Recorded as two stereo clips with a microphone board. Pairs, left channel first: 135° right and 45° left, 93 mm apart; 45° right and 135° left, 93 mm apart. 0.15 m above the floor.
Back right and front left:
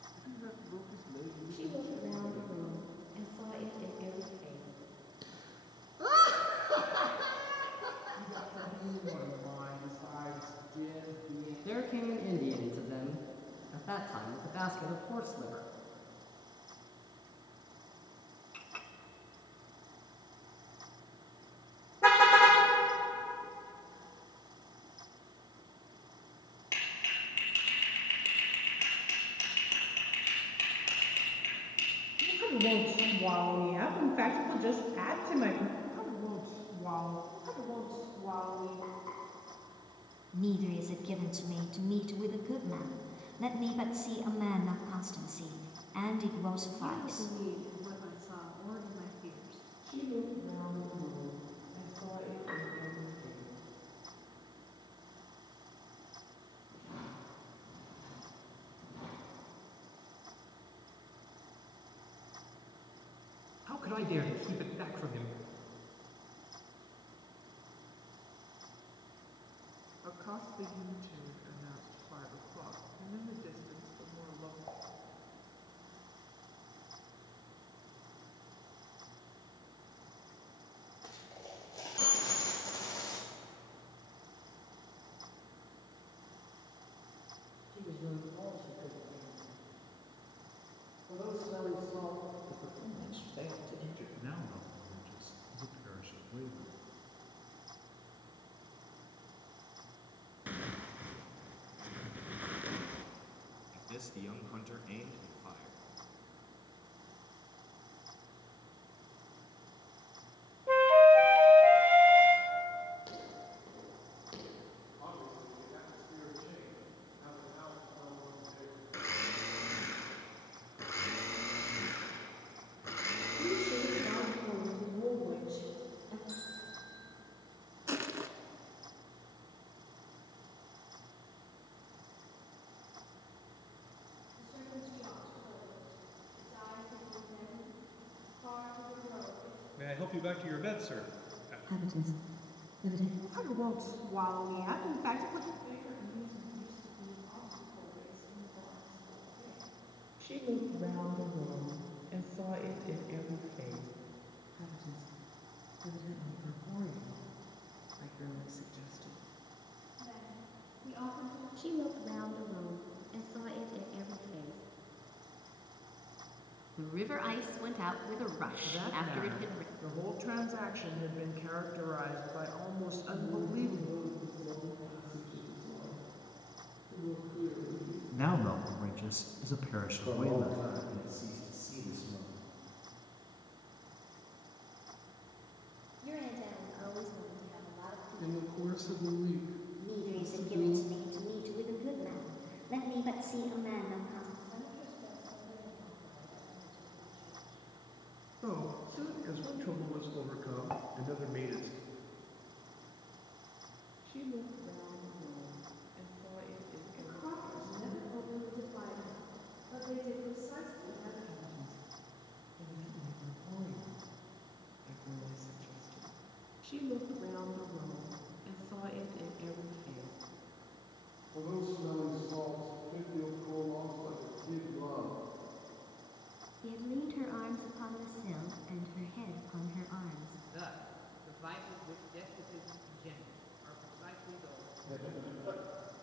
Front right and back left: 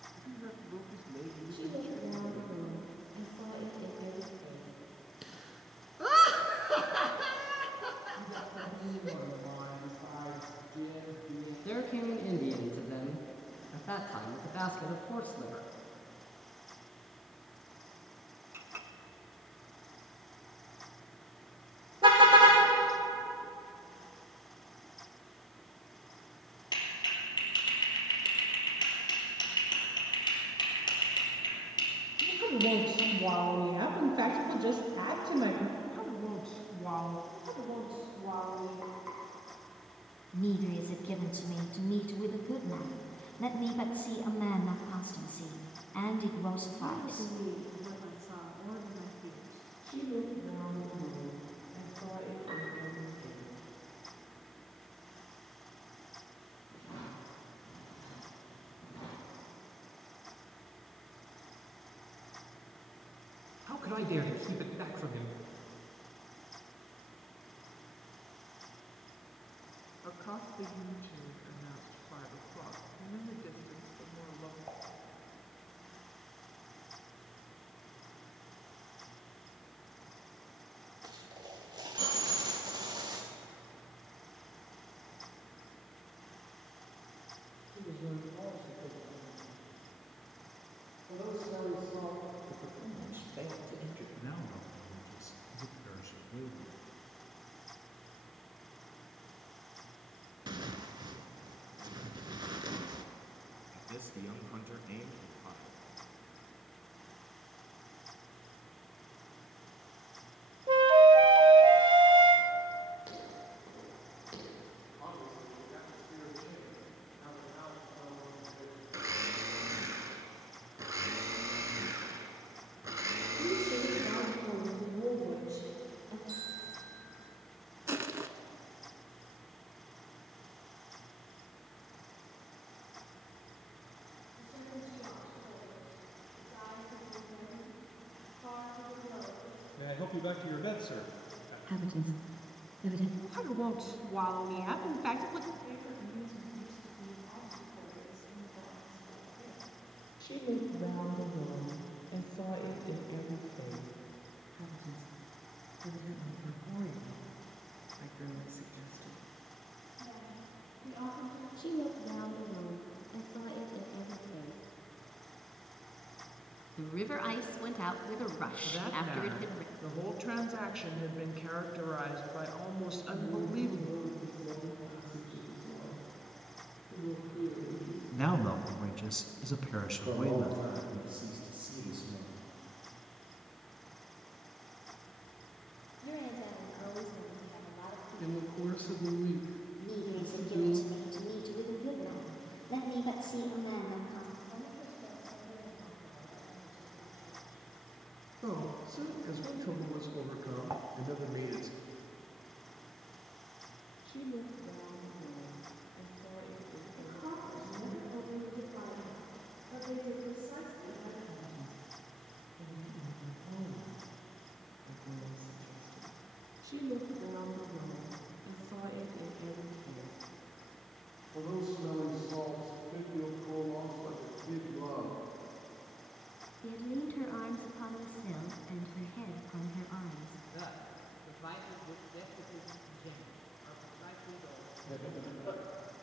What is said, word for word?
I think that book is late. She looked around the room and saw it in every space. You got something new on your mind besides jizz being... There came an Indian to them, at that time with a basket of horse liver. I won't. Wow, yeah. In fact, it will just add to my... I won't. Wow. I won't. Wow, yeah. Neither is it given to me to meet with a good man. Let me but see a man of constancy, and it will suffice. You don't believe in what I saw or in my fears. She looked round the room and saw it in every space. How could I dare to keep it back from him? Across the U-turn announced five o'clock, and in the distance the more lovely... She resumed all she could think. Although Scully saw the performance failed to enter it now novel images as it perishes wayward. At this the young hunter aimed and fired. Obviously, the atmosphere changed now that Alec was no longer there. He shaded down forward to Woolwich. A The servant stopped to wait. Its eyes were both heavy. Heart was overloaded. May I help you back to your bed, sir? Evidence. Evidence. I won't swallow me up. In fact, it was... There Louisa used to be an obstacle race in the barns full of hay. She looked round the room and saw it in every face. Evidence. Evidently arboreal, I grimly suggested. Then, we often talked... She looked round the room and saw it in every face. The river ice went out with a rush after matter, it had... The whole transaction had been characterized by almost unbelievable... Now Malcolm Regis is a parish of Weymouth. For a long time he had ceased to see this woman. Your Aunt Ellen always wanted to have a lot of people. In the course of the week. Neither is it given to me to meet with a good man. Let me but see a man of constancy. Seneca spent Sunday in Hawkeye at Anglican Church. Oh, Seneca's one trouble was overcome, another made it. She looked round the room and saw it in the Coppers never opened to fight her, but they did precisely as evidence. Evidently arboreal, I grimly suggested. She looked round the room and saw it in every face. Although smelling salts, Whitfield prolongs but the big love. It leaned her arms upon the sill and her head upon her arms. Thus, the vices which despotism engenders are precisely those...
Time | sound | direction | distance
0.1 | a man speaking | 175° left | 1.8 m
1.5 | a woman speaking | 145° left | 4 m
5.2 | laughter | 50° left | 1.4 m
8.2 | a woman speaking | 100° left | 3 m
11.7 | a man speaking | 95° right | 1.2 m
18.5 | a clink | 165° left | 1.1 m
22.0 | a car horn | 160° left | 4.5 m
26.7 | a clap | 80° right | 3.5 m
32.2 | a woman speaking | 110° left | 2.5 m
35.8 | a woman speaking | 120° right | 1.1 m
37.3 | a woman speaking | 145° left | 5.5 m
38.8 | frying | 150° right | 4.5 m
40.3 | a woman speaking | 25° right | 1.2 m
46.8 | a woman speaking | 130° left | 1.5 m
49.8 | a woman speaking | 125° right | 7 m
52.5 | a piano | 135° left | 4 m
56.7 | a drawer | 100° right | 7.5 m
63.7 | a man speaking | 95° left | 1.8 m
70.0 | a woman speaking | 10° left | 1.5 m
74.7 | dishes clattering | 175° right | 1.8 m
81.0 | a dropped coin | 175° left | 2.5 m
87.7 | a man speaking | 155° right | 5.5 m
91.1 | a man speaking | 170° left | 5 m
92.5 | a man speaking | 160° right | 3 m
94.2 | a man speaking | 20° right | 2 m
100.5 | tearing paper | 115° left | 0.8 m
103.7 | a man speaking | 145° left | 1.2 m
110.7 | a flute | 115° left | 0.6 m
113.1 | footsteps | 150° right | 7.5 m
115.0 | a man speaking | 140° right | 6.5 m
118.9 | a blender | 175° left | 1.1 m
123.4 | a woman speaking | straight behind | 4.5 m
126.3 | a bell | 175° left | 6.5 m
127.9 | crushing | 90° left | 0.6 m
134.4 | a woman speaking | 155° right | 5 m
139.8 | a man speaking | 40° right | 2.0 m
141.7 | a woman speaking | 65° left | 1.5 m
143.2 | a woman speaking | 50° left | 1.2 m
145.5 | a woman speaking | 140° right | 4.5 m
150.2 | a woman speaking | 15° right | 3 m
154.6 | a woman speaking | 165° right | 2.5 m
160.0 | a woman speaking | 170° left | 6 m
161.6 | a woman speaking | 45° right | 2 m
166.8 | a woman speaking | 5° left | 1.1 m
168.6 | a woman speaking | 55° left | 1.3 m
173.1 | a woman speaking | 120° right | 4 m
178.1 | a man speaking | 125° right | 1.0 m
180.1 | a man speaking | 155° left | 6 m
186.0 | a woman speaking | 5° right | 2.5 m
188.2 | a woman speaking | 110° right | 2 m
189.8 | a woman speaking | 65° right | 3 m
194.4 | a woman speaking | 155° right | 5.5 m
198.4 | a man speaking | 110° left | 2 m
200.7 | dishes clattering | 120° left | 0.9 m
204.1 | a woman speaking | 65° right | 3 m
207.0 | a woman speaking | 175° left | 5 m
211.2 | a woman speaking | 130° left | 3.5 m
216.6 | a woman speaking | 145° left | 2 m
221.3 | a man speaking | 140° right | 5.5 m
226.6 | a woman speaking | 90° right | 1.3 m
230.5 | a man speaking | 35° right | 2 m
234.9 | laughter | 15° left | 2.5 m